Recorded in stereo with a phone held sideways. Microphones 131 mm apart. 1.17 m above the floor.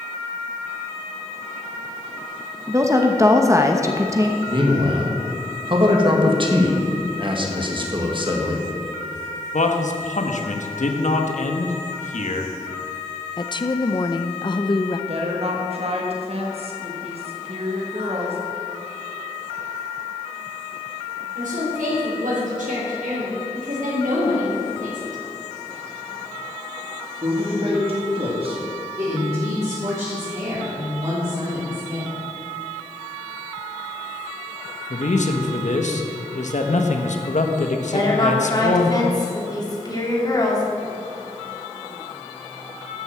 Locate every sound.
2.7 s a woman speaking: 25° right (ahead or behind), 0.9 m
4.5 s a man speaking: 40° right (ahead or behind), 1.9 m
9.5 s a man speaking: 70° left (ahead or behind), 1.3 m
13.4 s a woman speaking: 35° left (ahead or behind), 0.6 m
15.1 s a woman speaking: 50° right (ahead or behind), 1.7 m
21.4 s a woman speaking: 90° right, 3.5 m
27.2 s a man speaking: 45° right (ahead or behind), 2 m
29.0 s a woman speaking: 30° right (ahead or behind), 3.5 m
34.9 s a man speaking: 65° left (ahead or behind), 1.4 m
37.9 s a woman speaking: 30° left (ahead or behind), 3 m